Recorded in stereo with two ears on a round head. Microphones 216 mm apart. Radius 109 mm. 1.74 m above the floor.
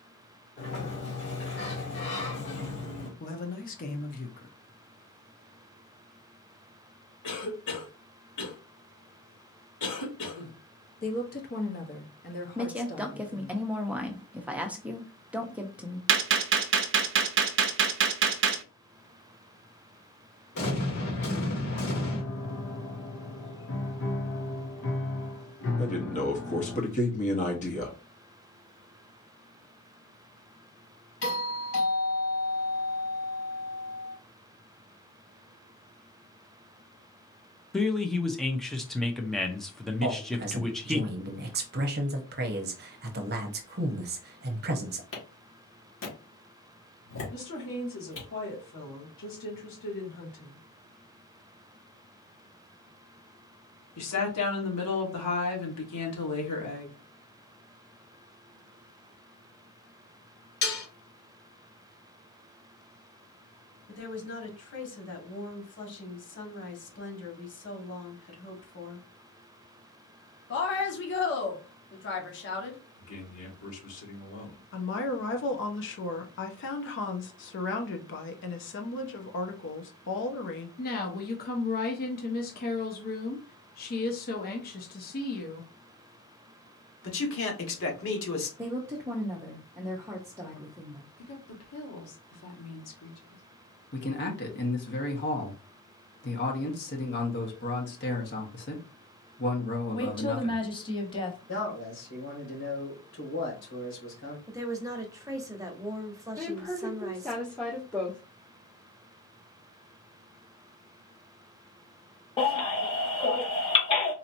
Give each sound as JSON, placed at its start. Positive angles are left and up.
{"t": 0.6, "sound": "a sliding door", "side_deg": 50, "distance_m": 2.0}
{"t": 3.2, "sound": "a man speaking", "side_deg": 35, "distance_m": 0.8}
{"t": 7.2, "sound": "a cough", "side_deg": 80, "distance_m": 2.5}
{"t": 11.0, "sound": "a woman speaking", "side_deg": 40, "distance_m": 1.1}
{"t": 12.6, "sound": "a woman speaking", "side_deg": -5, "distance_m": 0.6}
{"t": 16.1, "sound": "a gunshot", "side_deg": -50, "distance_m": 0.6}
{"t": 20.6, "sound": "an explosion", "side_deg": 65, "distance_m": 2.5}
{"t": 21.9, "sound": "a piano", "side_deg": 50, "distance_m": 0.9}
{"t": 25.8, "sound": "a man speaking", "side_deg": 30, "distance_m": 1.1}
{"t": 31.2, "sound": "a doorbell", "side_deg": 75, "distance_m": 3.0}
{"t": 37.7, "sound": "a man speaking", "side_deg": 0, "distance_m": 0.6}
{"t": 40.0, "sound": "a man speaking", "side_deg": -40, "distance_m": 0.8}
{"t": 45.1, "sound": "a clap", "side_deg": 55, "distance_m": 2.0}
{"t": 47.3, "sound": "a woman speaking", "side_deg": 80, "distance_m": 2.5}
{"t": 54.0, "sound": "a woman speaking", "side_deg": 80, "distance_m": 1.5}
{"t": 60.6, "sound": "dishes clattering", "side_deg": 45, "distance_m": 1.2}
{"t": 63.9, "sound": "a woman speaking", "side_deg": 55, "distance_m": 1.7}
{"t": 70.5, "sound": "a woman speaking", "side_deg": 50, "distance_m": 1.1}
{"t": 73.0, "sound": "a man speaking", "side_deg": 70, "distance_m": 1.8}
{"t": 74.7, "sound": "a woman speaking", "side_deg": 50, "distance_m": 0.8}
{"t": 80.8, "sound": "a woman speaking", "side_deg": 40, "distance_m": 0.9}
{"t": 87.0, "sound": "a man speaking", "side_deg": 60, "distance_m": 1.5}
{"t": 88.6, "sound": "a woman speaking", "side_deg": -10, "distance_m": 0.7}
{"t": 91.2, "sound": "a woman speaking", "side_deg": 75, "distance_m": 1.6}
{"t": 93.9, "sound": "a man speaking", "side_deg": 45, "distance_m": 1.3}
{"t": 99.9, "sound": "a woman speaking", "side_deg": 20, "distance_m": 1.1}
{"t": 101.5, "sound": "a man speaking", "side_deg": 75, "distance_m": 2.5}
{"t": 104.5, "sound": "a woman speaking", "side_deg": -15, "distance_m": 0.9}
{"t": 106.4, "sound": "a woman speaking", "side_deg": 5, "distance_m": 1.1}
{"t": 112.4, "sound": "a baby crying", "side_deg": 20, "distance_m": 1.2}